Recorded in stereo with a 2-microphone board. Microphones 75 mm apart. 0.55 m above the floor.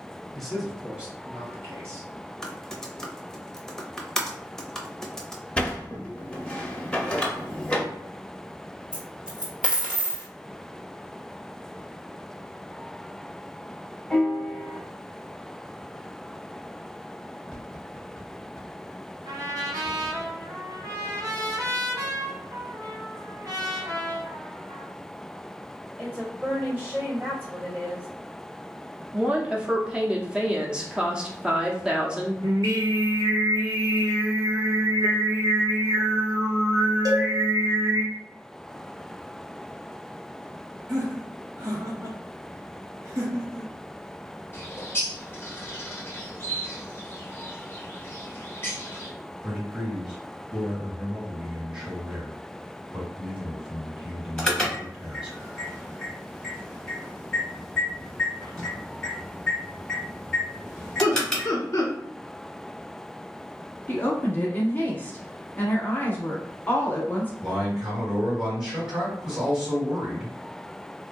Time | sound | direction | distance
0.3 | a man speaking | 5° left (ahead or behind) | 1.0 m
2.4 | typing on a keyboard | 5° left (ahead or behind) | 0.6 m
5.6 | a sliding door | 15° left (ahead or behind) | 0.7 m
8.9 | a dropped coin | 10° right (ahead or behind) | 1.5 m
14.1 | a piano | 5° left (ahead or behind) | 0.7 m
17.5 | tapping | 5° left (ahead or behind) | 1.5 m
19.2 | a trumpet | 50° right (ahead or behind) | 1.0 m
26.0 | a woman speaking | 15° right (ahead or behind) | 1.7 m
29.1 | a woman speaking | 10° right (ahead or behind) | 0.7 m
32.4 | singing | 45° right (ahead or behind) | 1.4 m
37.0 | a cowbell | 50° right (ahead or behind) | 0.8 m
40.9 | laughter | 35° right (ahead or behind) | 0.9 m
44.5 | a bird | 30° left (ahead or behind) | 0.8 m
49.4 | a man speaking | 5° right (ahead or behind) | 1.9 m
54.4 | an alarm | 5° left (ahead or behind) | 1.3 m
61.0 | laughter | 40° left (ahead or behind) | 1.4 m
63.9 | a woman speaking | 25° left (ahead or behind) | 0.9 m
67.4 | a man speaking | 5° right (ahead or behind) | 1.9 m